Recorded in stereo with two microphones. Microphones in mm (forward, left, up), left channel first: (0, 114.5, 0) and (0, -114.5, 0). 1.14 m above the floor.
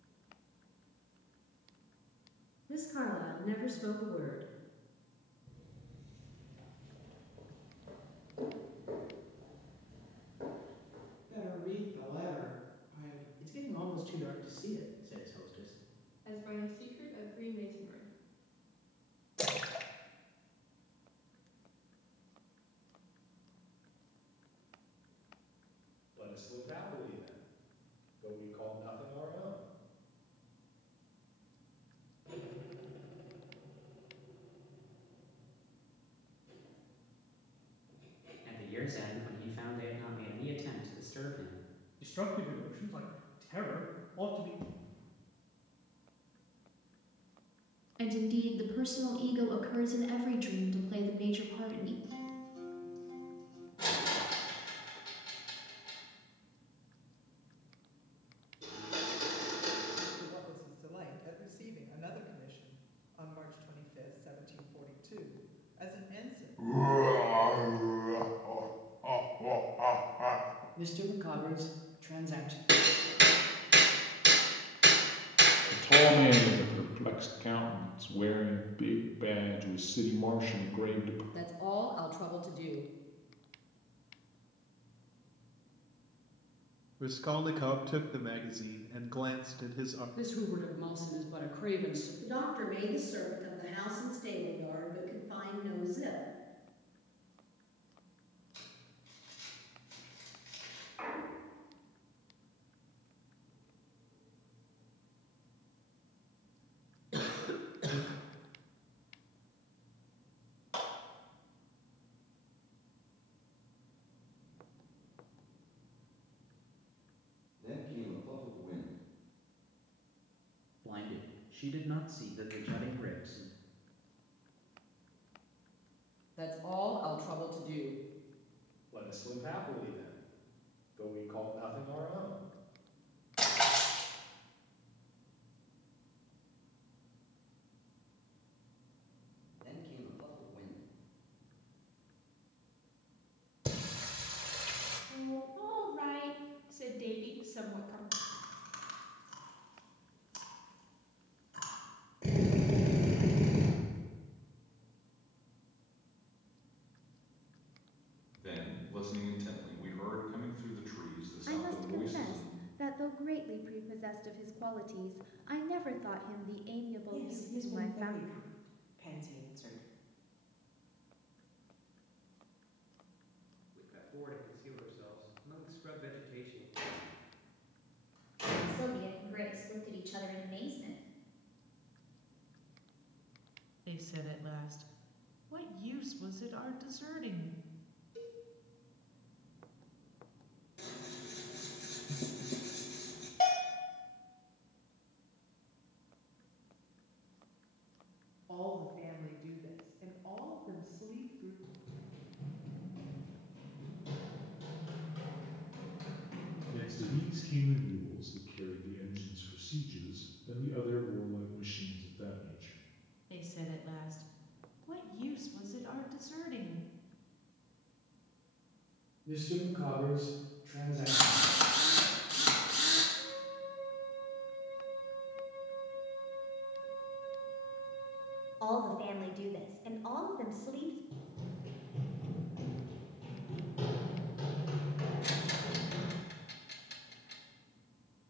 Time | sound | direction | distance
2.7 | a woman speaking | 60° left (ahead or behind) | 1.7 m
5.5 | footsteps | 20° right (ahead or behind) | 1.1 m
11.3 | a woman speaking | 45° right (ahead or behind) | 4 m
13.4 | a man speaking | 75° left (ahead or behind) | 3 m
16.2 | a woman speaking | 55° left (ahead or behind) | 3.5 m
19.4 | a splash | 5° left (ahead or behind) | 0.6 m
26.2 | a man speaking | 75° left (ahead or behind) | 4 m
32.2 | cutlery clinking | 15° right (ahead or behind) | 3 m
38.5 | a man speaking | 50° left (ahead or behind) | 1.3 m
42.0 | a man speaking | 15° left (ahead or behind) | 1.1 m
44.6 | an explosion | 15° right (ahead or behind) | 0.6 m
48.0 | a woman speaking | 60° right (ahead or behind) | 2 m
52.0 | a guitar | 15° right (ahead or behind) | 1.3 m
53.8 | a rattle | 20° left (ahead or behind) | 2.5 m
58.6 | a blender | 35° right (ahead or behind) | 1.9 m
60.2 | a woman speaking | 40° right (ahead or behind) | 1.4 m
66.6 | laughter | 10° left (ahead or behind) | 1.0 m
70.8 | a man speaking | 25° right (ahead or behind) | 1.6 m
72.7 | hammering | 50° right (ahead or behind) | 0.5 m
75.7 | a man speaking | 30° left (ahead or behind) | 0.9 m
81.3 | a woman speaking | 50° left (ahead or behind) | 1.1 m
87.0 | a man speaking | 20° right (ahead or behind) | 0.6 m
90.2 | a woman speaking | 50° left (ahead or behind) | 1.3 m
92.2 | a woman speaking | 50° right (ahead or behind) | 2.5 m
98.5 | crumpling | 55° left (ahead or behind) | 3.5 m
101.0 | a clunk | 5° right (ahead or behind) | 0.7 m
107.1 | a cough | 55° right (ahead or behind) | 1.3 m
110.7 | a clap | 50° left (ahead or behind) | 4 m
117.6 | a man speaking | 20° right (ahead or behind) | 3.5 m
120.8 | a man speaking | 55° right (ahead or behind) | 0.6 m
122.5 | a splash | 80° left | 1.9 m
126.4 | a woman speaking | 10° left (ahead or behind) | 1.3 m
128.9 | a man speaking | 15° left (ahead or behind) | 3 m
133.4 | a splash | 5° left (ahead or behind) | 1.5 m
139.6 | a man speaking | 35° right (ahead or behind) | 3 m
143.7 | singing | 20° right (ahead or behind) | 0.8 m
145.1 | a woman speaking | 35° right (ahead or behind) | 1.6 m
148.1 | chewing | 60° right (ahead or behind) | 1.6 m
152.2 | a drill | 35° right (ahead or behind) | 3 m
158.4 | a man speaking | 5° left (ahead or behind) | 3.5 m
161.5 | a woman speaking | 45° right (ahead or behind) | 0.6 m
167.1 | a woman speaking | 15° left (ahead or behind) | 2.5 m
173.8 | a man speaking | 55° right (ahead or behind) | 2.5 m
176.8 | a door slam | 25° right (ahead or behind) | 2.5 m
178.7 | a woman speaking | 65° left (ahead or behind) | 4 m
183.9 | a woman speaking | 80° right | 0.7 m
188.2 | a cowbell | 60° right (ahead or behind) | 1.9 m
190.8 | scissors | 50° left (ahead or behind) | 0.9 m
193.4 | a bell | 40° left (ahead or behind) | 1.5 m
198.5 | a woman speaking | 40° right (ahead or behind) | 1.0 m
201.6 | running footsteps | 20° left (ahead or behind) | 1.2 m
206.7 | a man speaking | 35° left (ahead or behind) | 3 m
213.3 | a woman speaking | 70° left (ahead or behind) | 1.5 m
219.2 | a man speaking | 25° right (ahead or behind) | 2 m
221.1 | a drill | 80° left | 1.3 m
223.1 | a flute | 75° left (ahead or behind) | 2.5 m
228.6 | a woman speaking | 45° left (ahead or behind) | 1.6 m
231.1 | running footsteps | 25° right (ahead or behind) | 1.2 m
235.2 | a rattle | 45° left (ahead or behind) | 0.8 m